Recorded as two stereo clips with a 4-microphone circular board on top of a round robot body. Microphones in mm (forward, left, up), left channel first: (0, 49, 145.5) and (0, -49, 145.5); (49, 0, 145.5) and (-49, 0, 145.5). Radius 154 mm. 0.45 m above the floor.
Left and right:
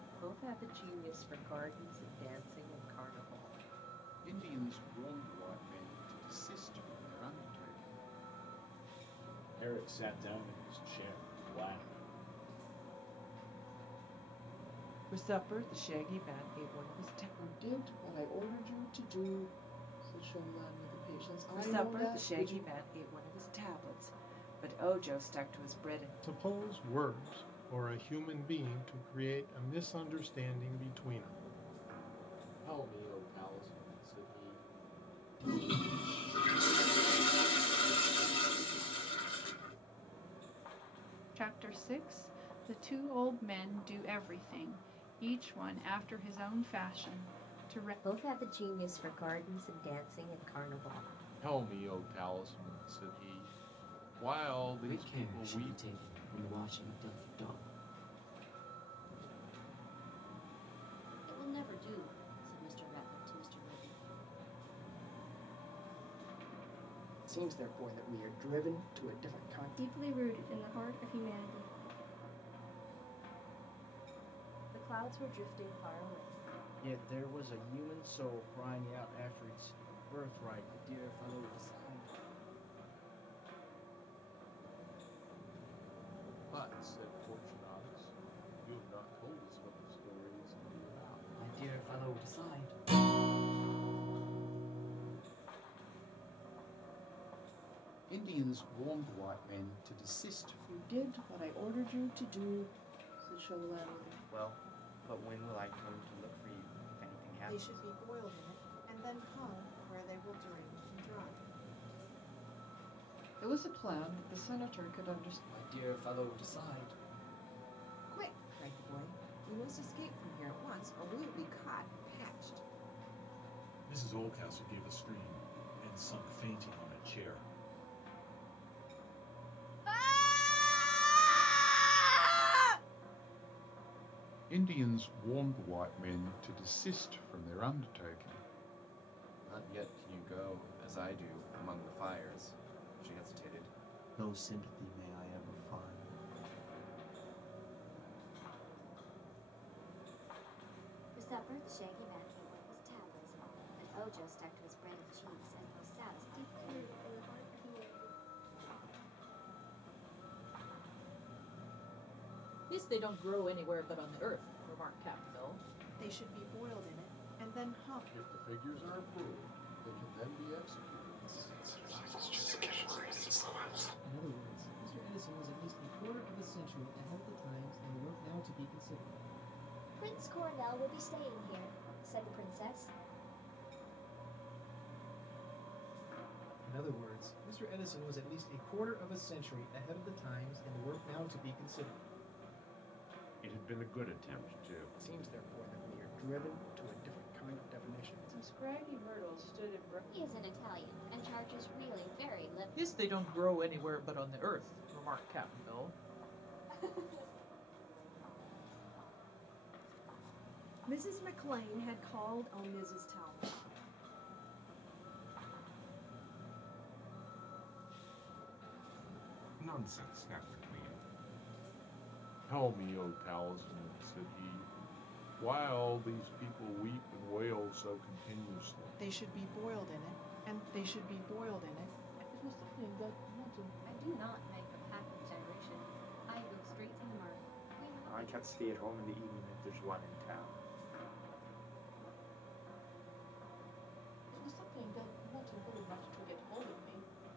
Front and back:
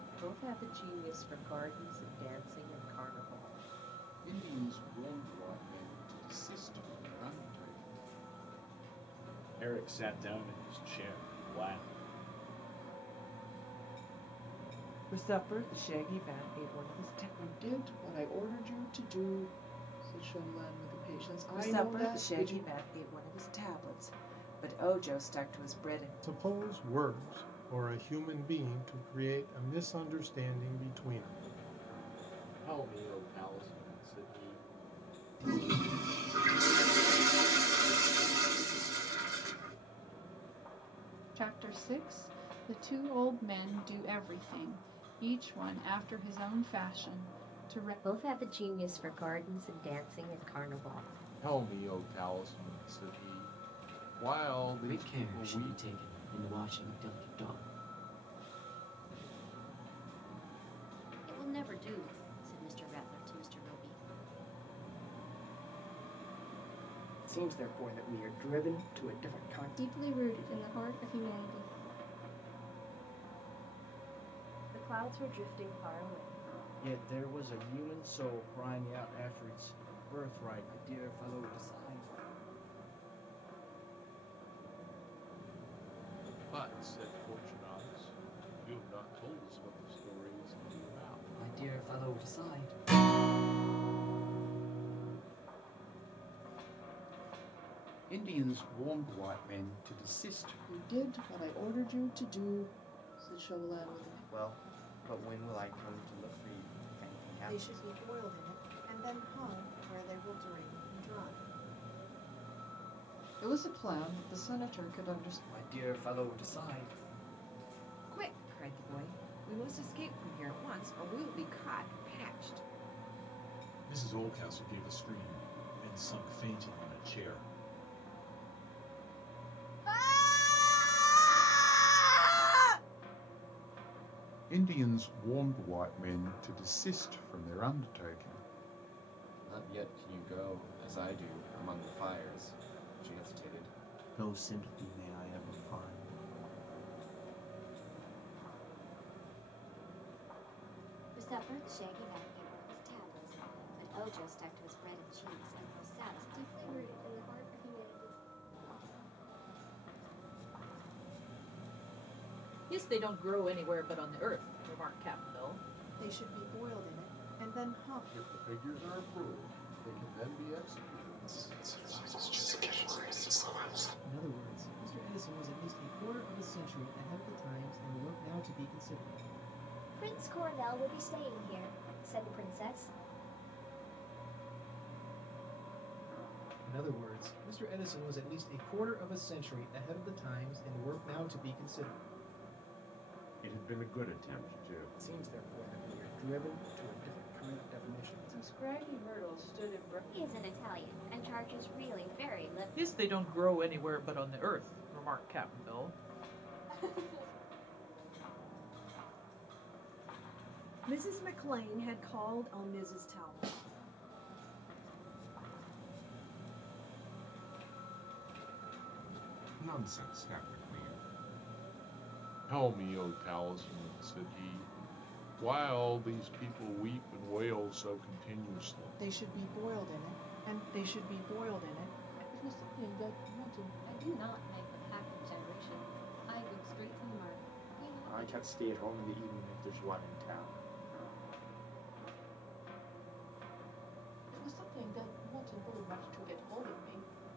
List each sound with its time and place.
0.2 s a woman speaking: 145° right, 1.0 m
4.2 s a man speaking: 170° right, 1.1 m
9.6 s a man speaking: 105° left, 1.8 m
15.1 s a woman speaking: 25° right, 0.9 m
17.4 s a woman speaking: 85° left, 1.1 m
21.6 s a woman speaking: 35° right, 1.2 m
26.2 s a man speaking: 155° left, 0.7 m
32.6 s a man speaking: 75° left, 1.4 m
35.4 s a toilet flushing: 120° left, 1.5 m
41.4 s a woman speaking: 165° right, 1.0 m
48.0 s a woman speaking: 110° left, 1.1 m
51.4 s a man speaking: 15° right, 0.9 m
54.9 s a man speaking: 105° left, 1.9 m
61.3 s a woman speaking: 85° left, 1.0 m
67.3 s a man speaking: 65° right, 1.1 m
69.8 s a woman speaking: 30° right, 1.1 m
74.7 s a woman speaking: 125° left, 1.1 m
76.8 s a man speaking: 40° left, 0.8 m
80.6 s a man speaking: 55° right, 1.5 m
86.5 s a man speaking: 85° left, 0.8 m
91.3 s a man speaking: 30° left, 1.9 m
92.9 s a guitar: 80° right, 1.0 m
98.1 s a man speaking: 70° left, 1.2 m
100.7 s a woman speaking: 25° right, 1.1 m
104.3 s a man speaking: 25° left, 1.2 m
107.5 s a woman speaking: 135° left, 1.5 m
113.4 s a woman speaking: 30° left, 1.3 m
115.5 s a man speaking: 65° left, 1.4 m
118.1 s a woman speaking: 110° left, 1.3 m
123.9 s a man speaking: 35° left, 1.9 m
129.9 s a shout: 15° left, 0.8 m
134.5 s a man speaking: 30° left, 0.9 m
139.5 s a man speaking: 160° right, 1.6 m
144.2 s a man speaking: 55° right, 1.9 m
151.2 s a woman speaking: 145° right, 1.7 m
156.3 s a woman speaking: 140° left, 1.7 m
162.7 s a woman speaking: 120° left, 1.5 m
166.0 s a woman speaking: straight behind, 1.3 m
168.1 s a man speaking: 120° left, 1.9 m
171.3 s whispering: 160° right, 1.6 m
174.1 s a man speaking: 120° left, 1.9 m
180.0 s a woman speaking: 60° left, 1.8 m
186.7 s a man speaking: 135° left, 1.3 m
193.4 s a man speaking: 10° left, 1.0 m
195.0 s a man speaking: 155° left, 0.9 m
198.3 s a woman speaking: 50° right, 1.7 m
200.1 s a woman speaking: 65° left, 1.2 m
202.8 s a woman speaking: 125° right, 0.8 m
206.7 s laughter: 140° right, 1.8 m
210.9 s a woman speaking: 130° right, 1.0 m
213.4 s a snare drum: 135° right, 0.6 m
219.6 s a man speaking: 150° right, 1.9 m
222.5 s a man speaking: 105° left, 0.7 m
229.0 s a woman speaking: 175° left, 1.0 m
230.7 s a woman speaking: 140° right, 1.1 m
232.3 s a woman speaking: 30° right, 0.8 m
233.8 s a woman speaking: 35° right, 1.3 m
238.1 s a man speaking: 150° right, 1.1 m
244.3 s a woman speaking: 130° left, 1.7 m